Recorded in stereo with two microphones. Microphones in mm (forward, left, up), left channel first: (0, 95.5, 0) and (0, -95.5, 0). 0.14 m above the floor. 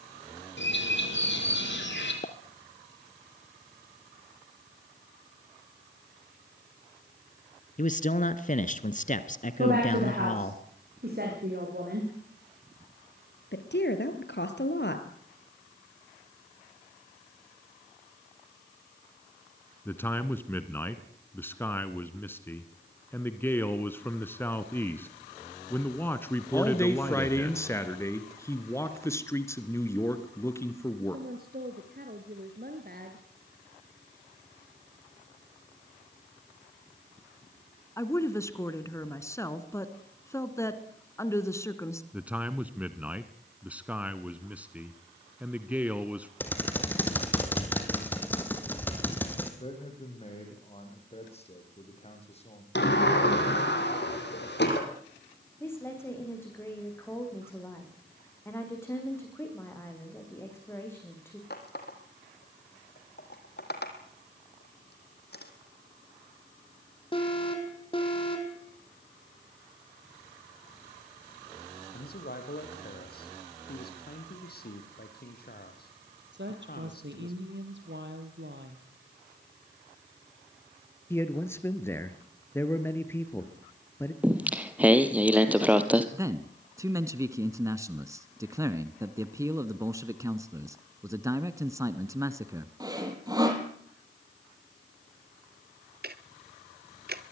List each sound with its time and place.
0.6 s a bird: 70° left (ahead or behind), 6 m
2.2 s a pop: 40° left (ahead or behind), 1.1 m
7.8 s a man speaking: 45° left (ahead or behind), 1.8 m
9.6 s a woman speaking: 55° right (ahead or behind), 8.5 m
13.5 s a woman speaking: 65° left (ahead or behind), 3.5 m
19.9 s a man speaking: 10° left (ahead or behind), 1.4 m
26.5 s a man speaking: 15° left (ahead or behind), 2 m
31.1 s a woman speaking: 55° right (ahead or behind), 2.5 m
38.0 s a woman speaking: 15° left (ahead or behind), 1.9 m
42.1 s a man speaking: 5° right (ahead or behind), 1.1 m
46.4 s typing on a keyboard: 10° left (ahead or behind), 3.5 m
49.6 s a man speaking: 30° left (ahead or behind), 7 m
52.8 s a sliding door: 65° left (ahead or behind), 6 m
55.6 s a woman speaking: 15° left (ahead or behind), 9 m
61.5 s a running tap: 60° left (ahead or behind), 3.5 m
67.1 s an alarm: 25° left (ahead or behind), 5 m
71.9 s a man speaking: 55° left (ahead or behind), 5 m
76.3 s a woman speaking: 70° right (ahead or behind), 4 m
81.1 s a man speaking: 10° left (ahead or behind), 2 m
84.2 s singing: 5° right (ahead or behind), 2 m
86.1 s a man speaking: 15° right (ahead or behind), 1.2 m
92.8 s sawing: 20° right (ahead or behind), 3.5 m
96.0 s ticking: 55° right (ahead or behind), 1.4 m